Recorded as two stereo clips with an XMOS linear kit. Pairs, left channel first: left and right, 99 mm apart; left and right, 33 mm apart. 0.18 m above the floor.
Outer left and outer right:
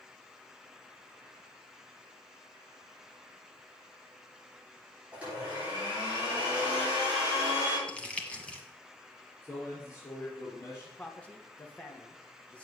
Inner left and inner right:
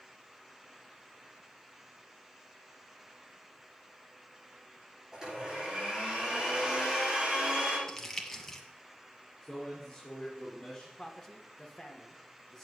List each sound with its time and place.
5.1 s a blender: 15° right (ahead or behind), 7.5 m
7.9 s crumpling: 10° left (ahead or behind), 1.5 m
9.4 s a man speaking: 30° left (ahead or behind), 4.5 m
11.0 s a man speaking: 10° left (ahead or behind), 1.6 m